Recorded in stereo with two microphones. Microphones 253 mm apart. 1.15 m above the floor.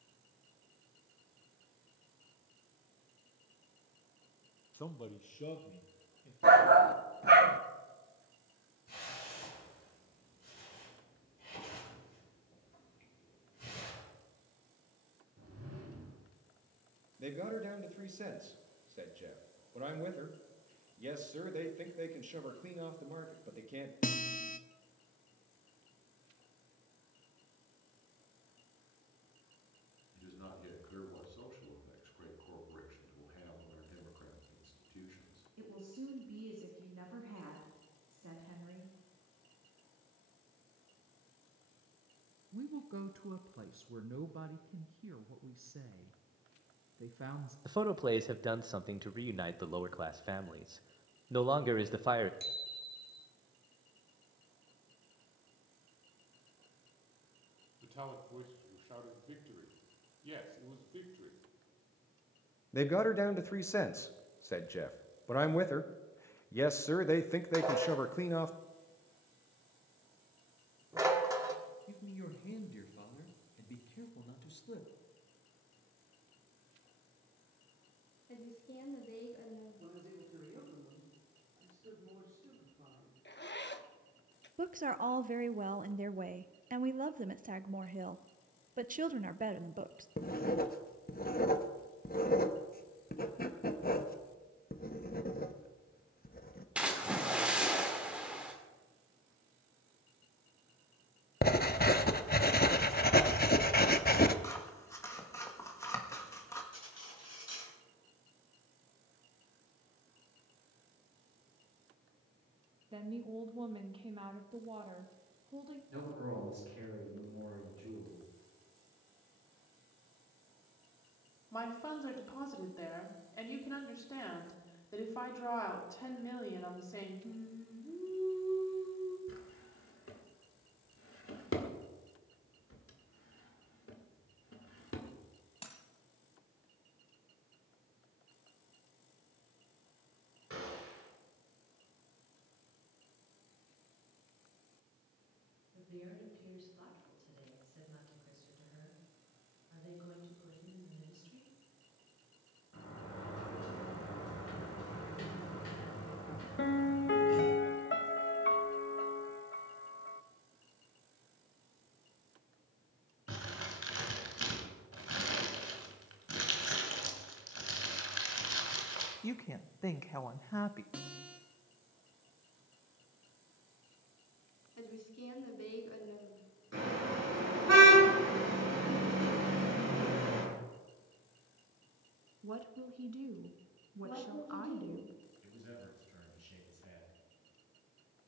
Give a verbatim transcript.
Somebody shoved me into the water. They've got her down to three cents, said Jeff. But I'm with her. Yes, sir, they think they can shove her clean off the market, but they can't. It is not yet clear what social effects great corporations will have on our democratic institutions. It will soon be as if you never had, said Henry. We will go to a place where nobody can hear what we say. They found the photoplays have done something to reunite the lower class families. No longer is the fire. Metallic voices were shouting victory. Yes, it was victory. They've got her down to three cents, said Jeff. But I'm with her. Yes, sir, they think they can shove her clean off. Give me your hand, dear father, and be careful not to slip. As you scan the vague unknown. When I was able to remember them, I stood more stupefied. Books are all very well in their way, and we love them at Sagamore Hill. But children are better than books. Then the old woman came out of the water, holding... No earl must carry memorial jewelry. My funds are deposited there, and you can understand that if I draw out ten million on the same... The Baron appears thoughtful today, said Monte Cristo to her. Are they going to put him in the ministry? You can't think how unhappy. As we scan the vague unknown. What will he do? What, what shall I do? do? It was Everett's turn to shake his head.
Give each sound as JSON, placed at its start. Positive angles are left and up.
{"t": 4.7, "sound": "a man speaking", "side_deg": 5, "distance_m": 0.6}
{"t": 6.4, "sound": "a shout", "side_deg": -40, "distance_m": 0.9}
{"t": 8.9, "sound": "a whoosh", "side_deg": 40, "distance_m": 4.5}
{"t": 15.4, "sound": "a whoosh", "side_deg": -70, "distance_m": 1.4}
{"t": 17.2, "sound": "a man speaking", "side_deg": -30, "distance_m": 1.5}
{"t": 24.0, "sound": "a guitar", "side_deg": 35, "distance_m": 0.6}
{"t": 30.1, "sound": "a man speaking", "side_deg": 80, "distance_m": 3.0}
{"t": 35.6, "sound": "a woman speaking", "side_deg": -85, "distance_m": 1.8}
{"t": 42.5, "sound": "a woman speaking", "side_deg": -60, "distance_m": 0.6}
{"t": 47.6, "sound": "a man speaking", "side_deg": -15, "distance_m": 0.6}
{"t": 52.4, "sound": "a bicycle bell", "side_deg": -40, "distance_m": 2.5}
{"t": 57.8, "sound": "a man speaking", "side_deg": -20, "distance_m": 2.0}
{"t": 62.7, "sound": "a man speaking", "side_deg": 10, "distance_m": 0.7}
{"t": 67.5, "sound": "dishes clattering", "side_deg": -15, "distance_m": 1.6}
{"t": 71.9, "sound": "a man speaking", "side_deg": 45, "distance_m": 1.5}
{"t": 78.3, "sound": "a woman speaking", "side_deg": 40, "distance_m": 1.5}
{"t": 79.8, "sound": "a man speaking", "side_deg": -35, "distance_m": 4.0}
{"t": 83.2, "sound": "a zipper", "side_deg": 45, "distance_m": 0.8}
{"t": 84.6, "sound": "a woman speaking", "side_deg": -35, "distance_m": 0.5}
{"t": 90.2, "sound": "writing", "side_deg": 35, "distance_m": 0.9}
{"t": 96.8, "sound": "a splash", "side_deg": -5, "distance_m": 2.5}
{"t": 101.4, "sound": "writing", "side_deg": 40, "distance_m": 0.8}
{"t": 104.4, "sound": "scissors", "side_deg": 10, "distance_m": 1.7}
{"t": 106.7, "sound": "cutlery clinking", "side_deg": 75, "distance_m": 4.0}
{"t": 112.9, "sound": "a woman speaking", "side_deg": -20, "distance_m": 1.2}
{"t": 115.9, "sound": "a man speaking", "side_deg": -75, "distance_m": 9.5}
{"t": 121.5, "sound": "a woman speaking", "side_deg": 15, "distance_m": 2.5}
{"t": 127.2, "sound": "singing", "side_deg": 0, "distance_m": 3.0}
{"t": 129.3, "sound": "a drawer", "side_deg": 60, "distance_m": 1.6}
{"t": 135.6, "sound": "a dropped coin", "side_deg": 25, "distance_m": 2.0}
{"t": 140.5, "sound": "a gunshot", "side_deg": -60, "distance_m": 3.0}
{"t": 145.7, "sound": "a woman speaking", "side_deg": -70, "distance_m": 7.0}
{"t": 152.7, "sound": "a sliding door", "side_deg": 65, "distance_m": 4.0}
{"t": 156.6, "sound": "a piano", "side_deg": 50, "distance_m": 0.5}
{"t": 163.3, "sound": "crumpling", "side_deg": -70, "distance_m": 2.5}
{"t": 169.2, "sound": "a woman speaking", "side_deg": 10, "distance_m": 0.7}
{"t": 170.9, "sound": "a guitar", "side_deg": -5, "distance_m": 2.5}
{"t": 174.8, "sound": "a woman speaking", "side_deg": 85, "distance_m": 2.5}
{"t": 176.7, "sound": "a car horn", "side_deg": -85, "distance_m": 9.0}
{"t": 182.4, "sound": "a woman speaking", "side_deg": -75, "distance_m": 1.3}
{"t": 184.0, "sound": "a woman speaking", "side_deg": 45, "distance_m": 3.5}
{"t": 185.4, "sound": "a man speaking", "side_deg": -80, "distance_m": 7.0}